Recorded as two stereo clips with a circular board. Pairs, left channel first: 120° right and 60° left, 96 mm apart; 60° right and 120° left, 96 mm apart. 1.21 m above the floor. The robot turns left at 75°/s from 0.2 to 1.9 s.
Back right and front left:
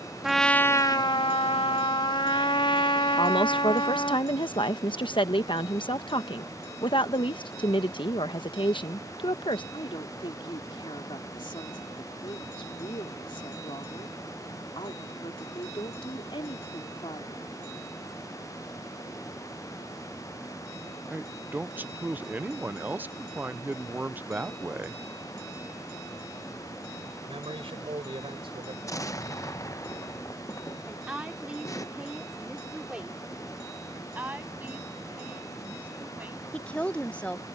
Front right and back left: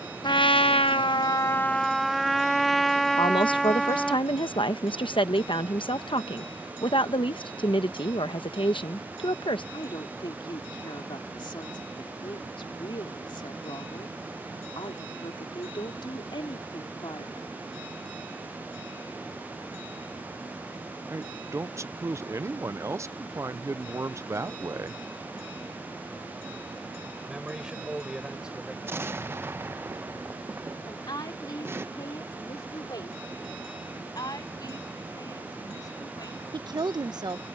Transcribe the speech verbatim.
Almost for the first time in his life, Mister Sedley found himself talking, without the least timidity or hesitation, to a person. "I don't think you care about the sons of the Queen's, really," said Robert. "I have heard that they don't do anything quietly." "I don't suppose anyone else can find hidden worms that way." Remember, you should hold the events to the victim. And I believe the king is Mister Waite. I believe the king is Mister Waite. He killed himself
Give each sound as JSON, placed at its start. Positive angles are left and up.
{"t": 0.2, "sound": "a trumpet", "azimuth_deg": -25}
{"t": 3.2, "sound": "a woman speaking", "azimuth_deg": -90}
{"t": 9.7, "sound": "a woman speaking", "azimuth_deg": -90}
{"t": 21.1, "sound": "a man speaking", "azimuth_deg": 110}
{"t": 27.3, "sound": "a man speaking", "azimuth_deg": 40}
{"t": 28.8, "sound": "an explosion", "azimuth_deg": -175}
{"t": 30.9, "sound": "a woman speaking", "azimuth_deg": -20}
{"t": 33.9, "sound": "a woman speaking", "azimuth_deg": -10}
{"t": 36.5, "sound": "a woman speaking", "azimuth_deg": 165}